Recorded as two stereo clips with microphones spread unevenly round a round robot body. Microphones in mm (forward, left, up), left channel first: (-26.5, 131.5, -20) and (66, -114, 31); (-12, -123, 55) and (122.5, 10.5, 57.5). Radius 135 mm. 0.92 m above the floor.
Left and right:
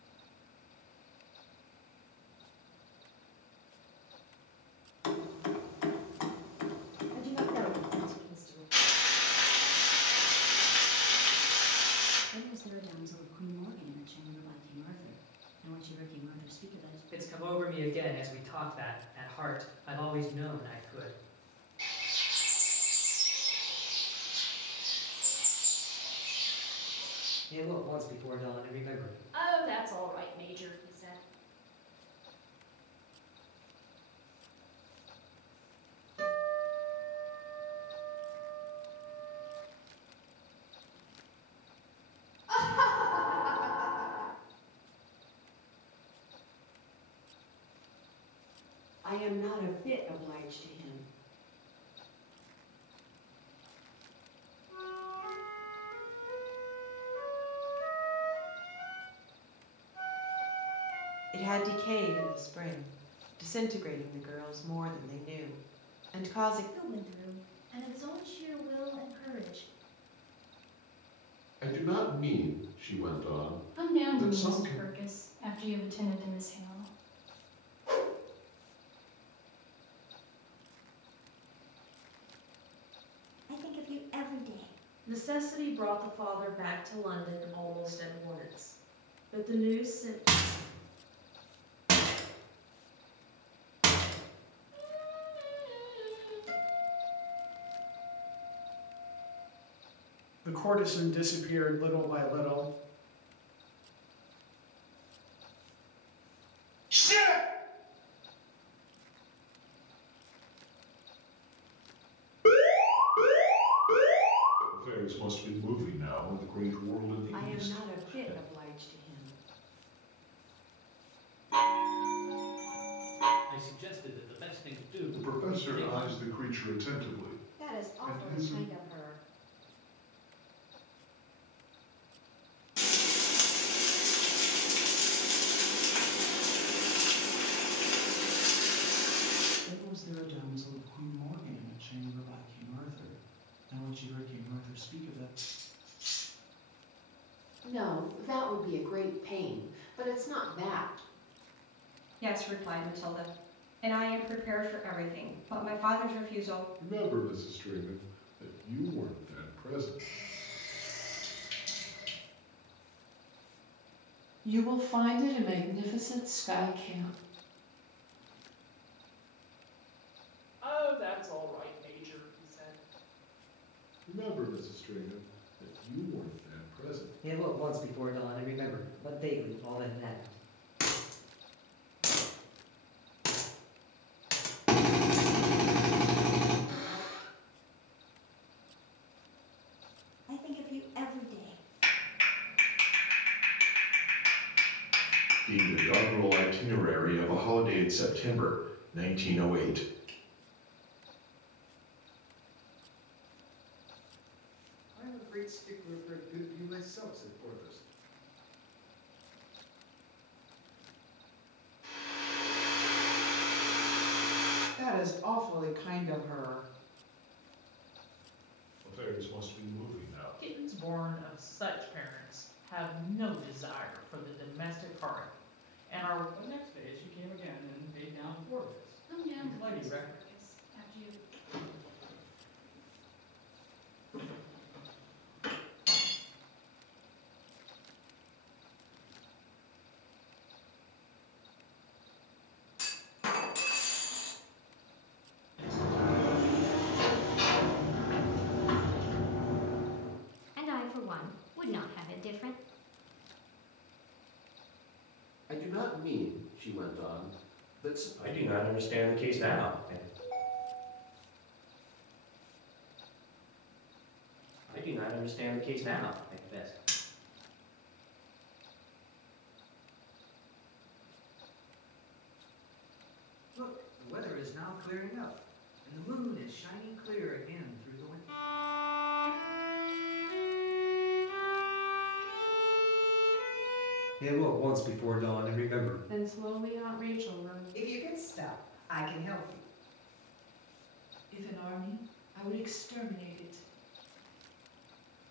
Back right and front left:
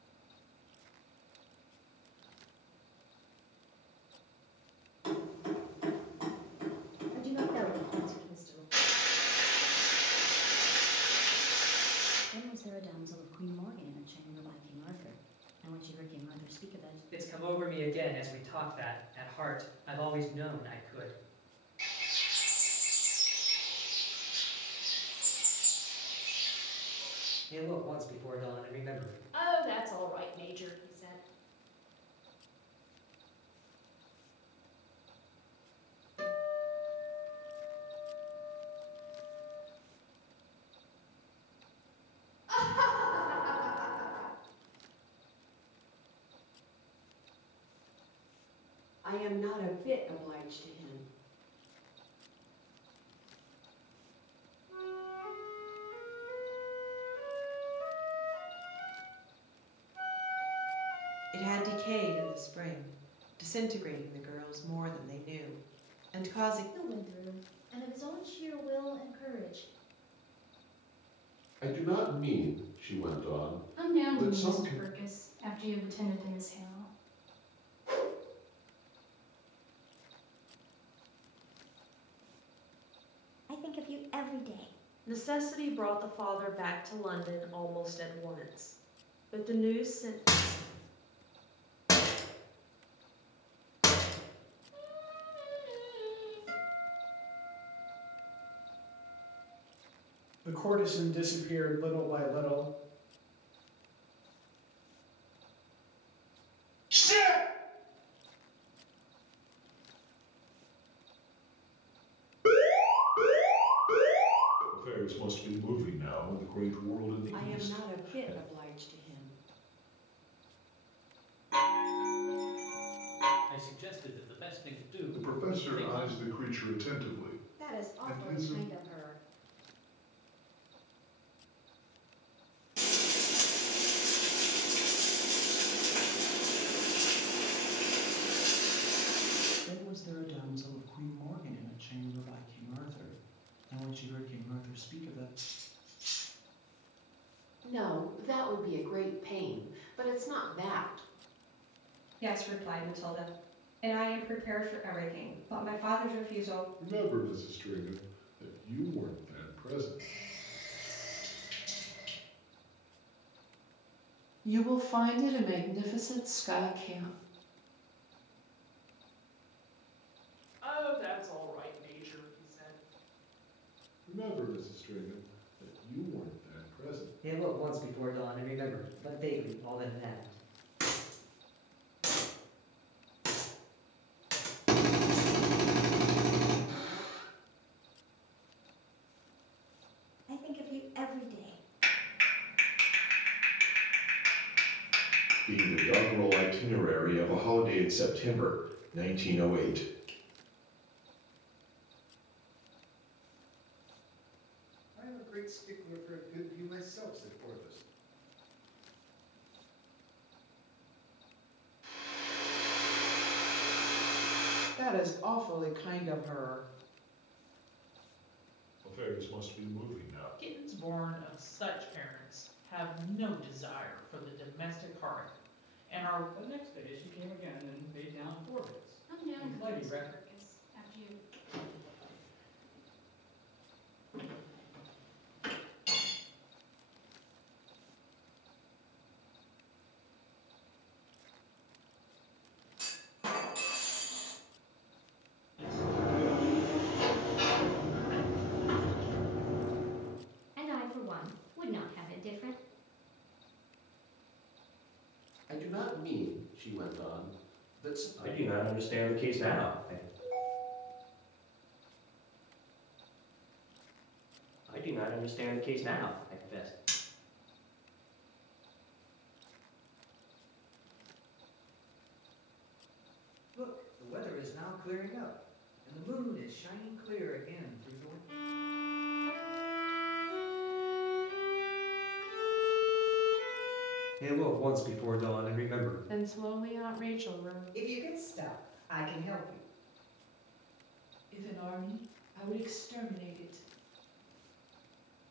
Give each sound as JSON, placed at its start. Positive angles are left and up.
{"t": 5.0, "sound": "keys jangling", "azimuth_deg": 115, "distance_m": 0.5}
{"t": 7.1, "sound": "a woman speaking", "azimuth_deg": 55, "distance_m": 1.2}
{"t": 8.7, "sound": "frying", "azimuth_deg": 75, "distance_m": 0.8}
{"t": 12.3, "sound": "a woman speaking", "azimuth_deg": -35, "distance_m": 0.8}
{"t": 17.1, "sound": "a man speaking", "azimuth_deg": 15, "distance_m": 0.9}
{"t": 21.8, "sound": "a bird", "azimuth_deg": 5, "distance_m": 1.5}
{"t": 27.5, "sound": "a man speaking", "azimuth_deg": 135, "distance_m": 0.8}
{"t": 29.3, "sound": "a woman speaking", "azimuth_deg": -115, "distance_m": 0.9}
{"t": 36.2, "sound": "a guitar", "azimuth_deg": 10, "distance_m": 1.5}
{"t": 42.5, "sound": "laughter", "azimuth_deg": 40, "distance_m": 1.0}
{"t": 49.0, "sound": "a woman speaking", "azimuth_deg": 30, "distance_m": 1.8}
{"t": 54.7, "sound": "a flute", "azimuth_deg": 30, "distance_m": 1.3}
{"t": 61.3, "sound": "a woman speaking", "azimuth_deg": 35, "distance_m": 0.6}
{"t": 66.7, "sound": "a woman speaking", "azimuth_deg": -70, "distance_m": 0.9}
{"t": 71.6, "sound": "a man speaking", "azimuth_deg": 125, "distance_m": 1.2}
{"t": 73.8, "sound": "a woman speaking", "azimuth_deg": 15, "distance_m": 1.7}
{"t": 77.9, "sound": "a whoosh", "azimuth_deg": 25, "distance_m": 1.4}
{"t": 83.5, "sound": "a woman speaking", "azimuth_deg": -30, "distance_m": 0.5}
{"t": 85.1, "sound": "a woman speaking", "azimuth_deg": -55, "distance_m": 0.8}
{"t": 90.3, "sound": "a rattle", "azimuth_deg": -60, "distance_m": 0.6}
{"t": 94.7, "sound": "singing", "azimuth_deg": 20, "distance_m": 1.8}
{"t": 96.5, "sound": "a guitar", "azimuth_deg": 55, "distance_m": 1.5}
{"t": 100.5, "sound": "a man speaking", "azimuth_deg": 105, "distance_m": 0.8}
{"t": 106.9, "sound": "a shout", "azimuth_deg": 0, "distance_m": 1.0}
{"t": 112.5, "sound": "an alarm", "azimuth_deg": 45, "distance_m": 2.0}
{"t": 114.7, "sound": "a man speaking", "azimuth_deg": -125, "distance_m": 0.9}
{"t": 117.3, "sound": "a woman speaking", "azimuth_deg": 30, "distance_m": 0.6}
{"t": 121.5, "sound": "a chime", "azimuth_deg": 45, "distance_m": 1.0}
{"t": 123.5, "sound": "a man speaking", "azimuth_deg": 165, "distance_m": 0.7}
{"t": 125.1, "sound": "a man speaking", "azimuth_deg": 15, "distance_m": 1.9}
{"t": 127.6, "sound": "a woman speaking", "azimuth_deg": 65, "distance_m": 1.0}
{"t": 132.8, "sound": "frying", "azimuth_deg": 90, "distance_m": 0.9}
{"t": 139.7, "sound": "a woman speaking", "azimuth_deg": -50, "distance_m": 0.8}
{"t": 145.4, "sound": "cutlery clinking", "azimuth_deg": 65, "distance_m": 1.1}
{"t": 147.6, "sound": "a woman speaking", "azimuth_deg": 40, "distance_m": 1.7}
{"t": 152.2, "sound": "a woman speaking", "azimuth_deg": 5, "distance_m": 1.6}
{"t": 156.8, "sound": "a man speaking", "azimuth_deg": 25, "distance_m": 0.9}
{"t": 160.0, "sound": "a running tap", "azimuth_deg": 135, "distance_m": 1.1}
{"t": 164.4, "sound": "a woman speaking", "azimuth_deg": -5, "distance_m": 0.6}
{"t": 170.6, "sound": "a woman speaking", "azimuth_deg": 35, "distance_m": 2.0}
{"t": 174.1, "sound": "a man speaking", "azimuth_deg": 145, "distance_m": 0.6}
{"t": 177.2, "sound": "a man speaking", "azimuth_deg": 50, "distance_m": 0.6}
{"t": 180.8, "sound": "a dropped coin", "azimuth_deg": 55, "distance_m": 0.5}
{"t": 184.7, "sound": "a drill", "azimuth_deg": 10, "distance_m": 0.8}
{"t": 186.7, "sound": "a cupboard door", "azimuth_deg": 90, "distance_m": 0.8}
{"t": 190.3, "sound": "a woman speaking", "azimuth_deg": 45, "distance_m": 1.2}
{"t": 191.8, "sound": "a clap", "azimuth_deg": 45, "distance_m": 1.1}
{"t": 195.5, "sound": "a man speaking", "azimuth_deg": 15, "distance_m": 1.6}
{"t": 200.1, "sound": "a finger snap", "azimuth_deg": -10, "distance_m": 1.0}
{"t": 204.9, "sound": "a man speaking", "azimuth_deg": 25, "distance_m": 1.6}
{"t": 211.8, "sound": "a hair dryer", "azimuth_deg": 45, "distance_m": 1.1}
{"t": 214.8, "sound": "a woman speaking", "azimuth_deg": -15, "distance_m": 0.9}
{"t": 218.8, "sound": "a man speaking", "azimuth_deg": 10, "distance_m": 1.3}
{"t": 220.4, "sound": "a woman speaking", "azimuth_deg": 180, "distance_m": 0.7}
{"t": 226.3, "sound": "a man speaking", "azimuth_deg": 75, "distance_m": 1.2}
{"t": 229.1, "sound": "a woman speaking", "azimuth_deg": 50, "distance_m": 2.0}
{"t": 231.3, "sound": "a drawer", "azimuth_deg": 60, "distance_m": 1.9}
{"t": 235.9, "sound": "cutlery clinking", "azimuth_deg": 165, "distance_m": 0.6}
{"t": 242.8, "sound": "a clunk", "azimuth_deg": 105, "distance_m": 0.5}
{"t": 245.6, "sound": "a sliding door", "azimuth_deg": 165, "distance_m": 0.7}
{"t": 250.6, "sound": "a woman speaking", "azimuth_deg": 95, "distance_m": 0.6}
{"t": 255.5, "sound": "a man speaking", "azimuth_deg": 40, "distance_m": 1.2}
{"t": 258.2, "sound": "a man speaking", "azimuth_deg": 125, "distance_m": 1.1}
{"t": 260.2, "sound": "a ringtone", "azimuth_deg": 30, "distance_m": 1.1}
{"t": 264.7, "sound": "a man speaking", "azimuth_deg": -55, "distance_m": 1.1}
{"t": 266.9, "sound": "scissors", "azimuth_deg": 20, "distance_m": 1.4}
{"t": 273.6, "sound": "a man speaking", "azimuth_deg": 25, "distance_m": 1.8}
{"t": 278.3, "sound": "a violin", "azimuth_deg": 105, "distance_m": 0.8}
{"t": 284.2, "sound": "a man speaking", "azimuth_deg": 130, "distance_m": 0.5}
{"t": 286.1, "sound": "a woman speaking", "azimuth_deg": -45, "distance_m": 0.9}
{"t": 287.7, "sound": "a woman speaking", "azimuth_deg": 100, "distance_m": 1.3}
{"t": 291.3, "sound": "a woman speaking", "azimuth_deg": 95, "distance_m": 1.0}